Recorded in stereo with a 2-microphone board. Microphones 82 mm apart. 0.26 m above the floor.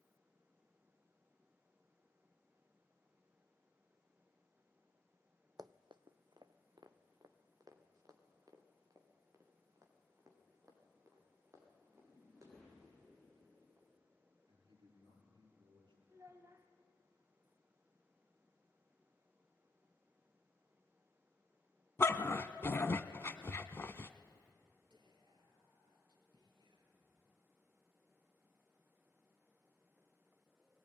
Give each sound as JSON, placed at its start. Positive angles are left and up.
{"t": 5.6, "sound": "running footsteps", "side_deg": -50, "distance_m": 0.5}
{"t": 11.9, "sound": "a whoosh", "side_deg": 10, "distance_m": 7.5}
{"t": 14.5, "sound": "a man speaking", "side_deg": -75, "distance_m": 6.0}
{"t": 16.1, "sound": "a child speaking", "side_deg": -40, "distance_m": 1.1}
{"t": 22.0, "sound": "a dog barking", "side_deg": 30, "distance_m": 0.7}
{"t": 24.9, "sound": "whispering", "side_deg": -70, "distance_m": 4.0}